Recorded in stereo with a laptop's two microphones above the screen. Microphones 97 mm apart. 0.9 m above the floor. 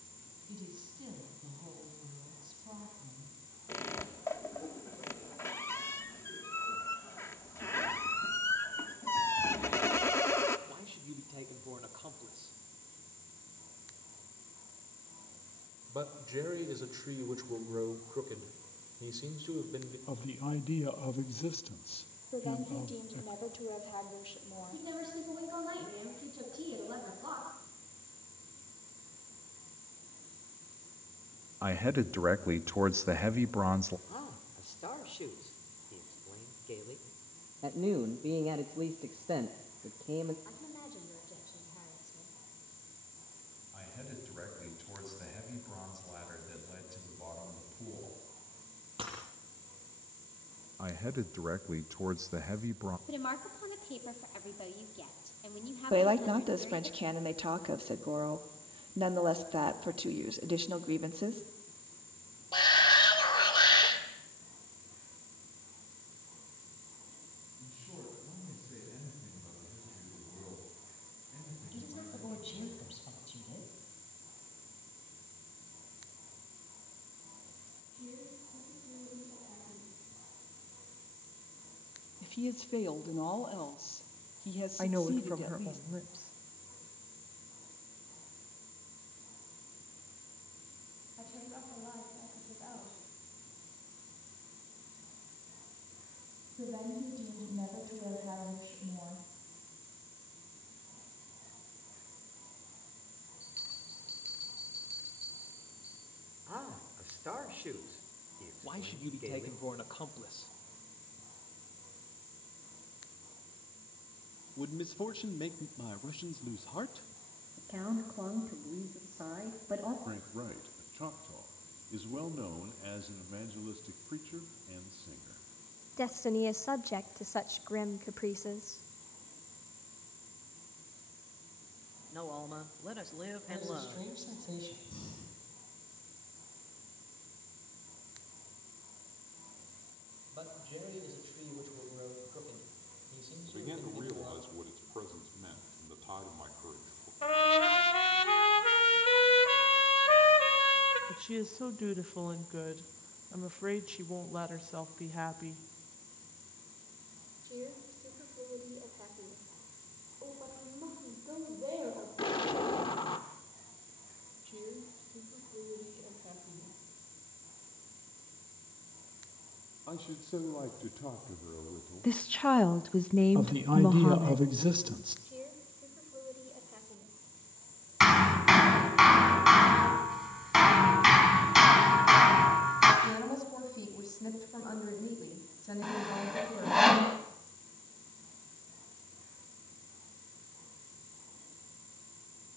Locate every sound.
0.5 s a woman speaking: 50° right (ahead or behind), 6 m
3.7 s a squeak: 25° left (ahead or behind), 0.7 m
10.7 s a man speaking: 60° right (ahead or behind), 2.5 m
15.9 s a man speaking: 40° right (ahead or behind), 3 m
20.1 s a man speaking: 75° left (ahead or behind), 1.0 m
22.3 s a woman speaking: 65° left (ahead or behind), 2.5 m
24.7 s a woman speaking: 45° right (ahead or behind), 9.5 m
31.6 s a man speaking: 25° right (ahead or behind), 0.9 m
34.1 s a man speaking: 75° left (ahead or behind), 2 m
37.6 s a man speaking: 60° right (ahead or behind), 0.9 m
40.5 s a woman speaking: 35° left (ahead or behind), 4 m
43.7 s a man speaking: centre (ahead or behind), 6.5 m
49.0 s breaking glass: 65° right (ahead or behind), 8.5 m
50.8 s a man speaking: 30° right (ahead or behind), 0.6 m
53.1 s a woman speaking: 65° left (ahead or behind), 1.9 m
55.9 s a woman speaking: 60° right (ahead or behind), 1.5 m
62.5 s a shout: 50° left (ahead or behind), 2.5 m
67.6 s a man speaking: 10° left (ahead or behind), 7 m
71.7 s a woman speaking: 85° left, 6.5 m
77.9 s a woman speaking: 5° right (ahead or behind), 7.5 m
82.2 s a woman speaking: 65° left (ahead or behind), 1.3 m
84.8 s a woman speaking: 15° right (ahead or behind), 1.6 m
91.2 s a woman speaking: centre (ahead or behind), 4.5 m
96.6 s a woman speaking: 40° right (ahead or behind), 5.5 m
103.4 s a bell: 85° right, 8.5 m
106.5 s a man speaking: 15° right (ahead or behind), 3.5 m
108.6 s a man speaking: 55° left (ahead or behind), 1.4 m
114.6 s a man speaking: 55° left (ahead or behind), 1.2 m
117.6 s a woman speaking: 25° right (ahead or behind), 1.9 m
120.0 s a man speaking: 65° right (ahead or behind), 1.4 m
126.0 s a woman speaking: 30° left (ahead or behind), 0.5 m
132.1 s a man speaking: 5° right (ahead or behind), 1.1 m
133.5 s a man speaking: 45° right (ahead or behind), 5 m
134.8 s breathing: 60° left (ahead or behind), 7.5 m
140.3 s a man speaking: 65° right (ahead or behind), 5.5 m
143.5 s a man speaking: 55° right (ahead or behind), 2.5 m
147.2 s a trumpet: 80° left, 1.9 m
151.1 s a woman speaking: 10° right (ahead or behind), 0.9 m
157.4 s a woman speaking: 40° right (ahead or behind), 4 m
160.2 s a woman speaking: 50° right (ahead or behind), 4 m
162.2 s an explosion: 55° left (ahead or behind), 1.3 m
164.4 s a woman speaking: 80° right, 4 m
169.9 s a man speaking: 55° left (ahead or behind), 1.8 m
172.0 s a woman speaking: 15° left (ahead or behind), 0.6 m
173.3 s a man speaking: 50° right (ahead or behind), 1.3 m
175.2 s a woman speaking: 15° right (ahead or behind), 3 m
178.0 s hammering: 5° right (ahead or behind), 5.5 m
183.0 s a woman speaking: 40° left (ahead or behind), 6 m
185.8 s sawing: 5° right (ahead or behind), 3.5 m